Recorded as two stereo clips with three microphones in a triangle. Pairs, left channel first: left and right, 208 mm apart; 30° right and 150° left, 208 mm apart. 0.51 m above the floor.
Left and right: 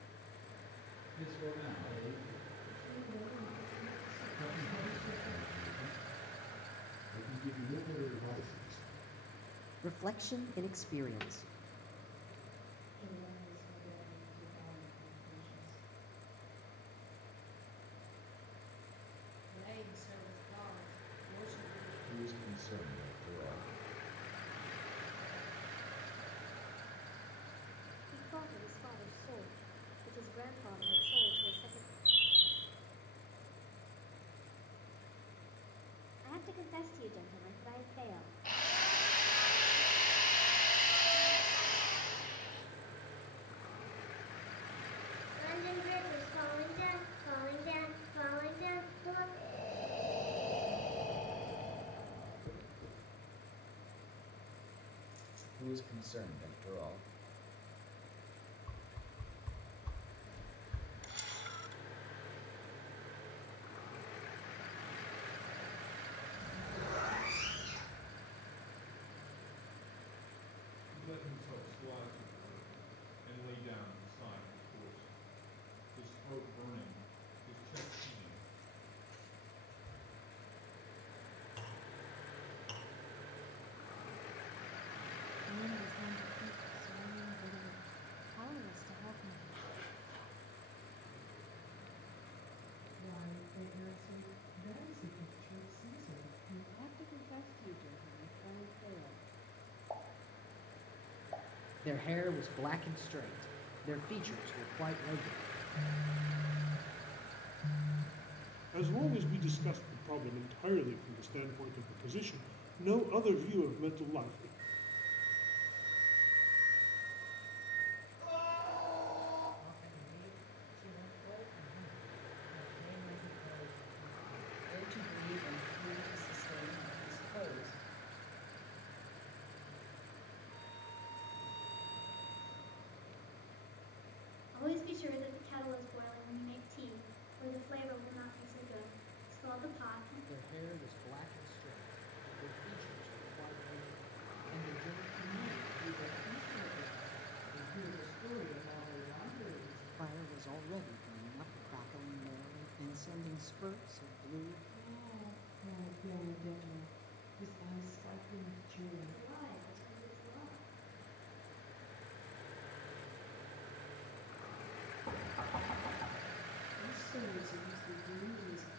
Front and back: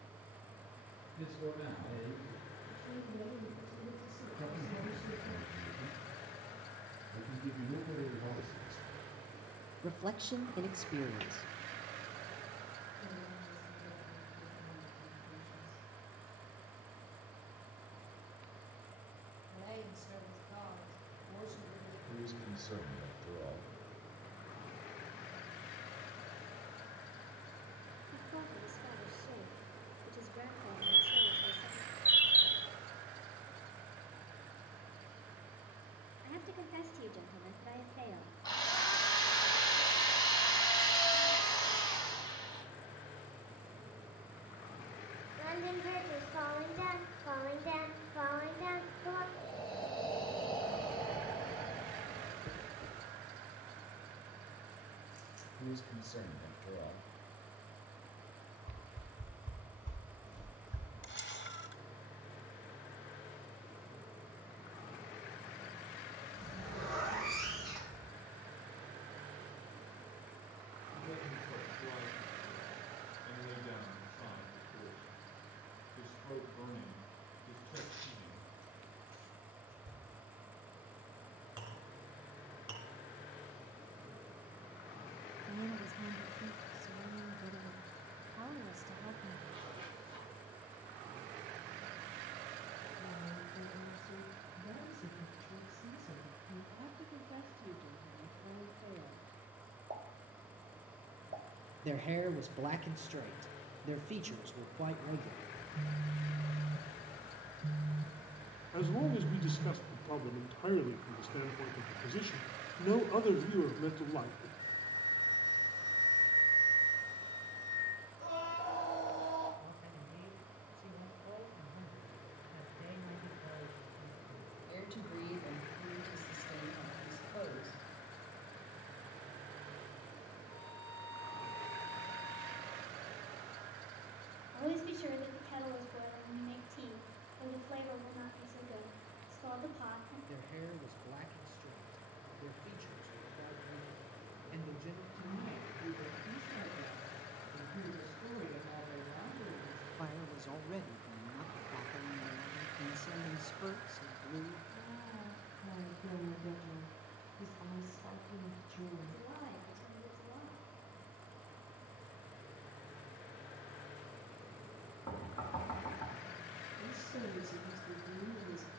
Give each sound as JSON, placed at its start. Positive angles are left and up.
{"t": 1.2, "sound": "a man speaking", "azimuth_deg": 135, "distance_m": 6.5}
{"t": 2.6, "sound": "a woman speaking", "azimuth_deg": 145, "distance_m": 4.0}
{"t": 4.4, "sound": "a man speaking", "azimuth_deg": 110, "distance_m": 4.0}
{"t": 9.8, "sound": "a man speaking", "azimuth_deg": 135, "distance_m": 0.7}
{"t": 11.2, "sound": "a cupboard door", "azimuth_deg": 175, "distance_m": 1.0}
{"t": 12.9, "sound": "a woman speaking", "azimuth_deg": 115, "distance_m": 4.5}
{"t": 19.5, "sound": "a woman speaking", "azimuth_deg": 80, "distance_m": 4.5}
{"t": 22.1, "sound": "a man speaking", "azimuth_deg": -140, "distance_m": 2.0}
{"t": 28.1, "sound": "a woman speaking", "azimuth_deg": 165, "distance_m": 1.5}
{"t": 30.8, "sound": "a bird", "azimuth_deg": -130, "distance_m": 0.7}
{"t": 36.2, "sound": "a woman speaking", "azimuth_deg": 165, "distance_m": 1.6}
{"t": 38.4, "sound": "a drill", "azimuth_deg": 40, "distance_m": 1.9}
{"t": 45.4, "sound": "singing", "azimuth_deg": 70, "distance_m": 1.8}
{"t": 49.3, "sound": "breathing", "azimuth_deg": 35, "distance_m": 2.0}
{"t": 52.5, "sound": "a dropped coin", "azimuth_deg": 100, "distance_m": 1.6}
{"t": 55.6, "sound": "a man speaking", "azimuth_deg": -5, "distance_m": 1.8}
{"t": 58.7, "sound": "a whoosh", "azimuth_deg": 20, "distance_m": 5.0}
{"t": 61.0, "sound": "a camera shutter", "azimuth_deg": -60, "distance_m": 1.0}
{"t": 66.3, "sound": "a zipper", "azimuth_deg": 60, "distance_m": 5.5}
{"t": 70.9, "sound": "a man speaking", "azimuth_deg": 50, "distance_m": 4.0}
{"t": 77.7, "sound": "a splash", "azimuth_deg": 160, "distance_m": 3.5}
{"t": 81.6, "sound": "a clink", "azimuth_deg": -145, "distance_m": 3.5}
{"t": 85.5, "sound": "a woman speaking", "azimuth_deg": -145, "distance_m": 1.0}
{"t": 89.5, "sound": "a zipper", "azimuth_deg": 85, "distance_m": 6.0}
{"t": 93.0, "sound": "a woman speaking", "azimuth_deg": 90, "distance_m": 8.5}
{"t": 96.7, "sound": "a woman speaking", "azimuth_deg": 120, "distance_m": 1.1}
{"t": 99.9, "sound": "a pop", "azimuth_deg": 175, "distance_m": 1.8}
{"t": 101.8, "sound": "a man speaking", "azimuth_deg": 165, "distance_m": 0.9}
{"t": 105.6, "sound": "a phone buzzing", "azimuth_deg": 95, "distance_m": 0.9}
{"t": 108.7, "sound": "a man speaking", "azimuth_deg": -75, "distance_m": 1.1}
{"t": 114.6, "sound": "a flute", "azimuth_deg": -145, "distance_m": 1.9}
{"t": 118.2, "sound": "a scream", "azimuth_deg": 125, "distance_m": 8.5}
{"t": 119.6, "sound": "a man speaking", "azimuth_deg": 110, "distance_m": 1.9}
{"t": 124.7, "sound": "a woman speaking", "azimuth_deg": 35, "distance_m": 2.5}
{"t": 130.5, "sound": "a violin", "azimuth_deg": 45, "distance_m": 3.0}
{"t": 134.5, "sound": "a woman speaking", "azimuth_deg": 95, "distance_m": 2.5}
{"t": 140.3, "sound": "a man speaking", "azimuth_deg": 140, "distance_m": 1.1}
{"t": 145.1, "sound": "a woman speaking", "azimuth_deg": 120, "distance_m": 6.5}
{"t": 150.0, "sound": "a man speaking", "azimuth_deg": -110, "distance_m": 0.7}
{"t": 154.7, "sound": "a woman speaking", "azimuth_deg": 65, "distance_m": 4.5}
{"t": 159.0, "sound": "a woman speaking", "azimuth_deg": 115, "distance_m": 9.0}
{"t": 165.1, "sound": "knocking", "azimuth_deg": 35, "distance_m": 3.5}
{"t": 166.8, "sound": "a woman speaking", "azimuth_deg": 155, "distance_m": 5.5}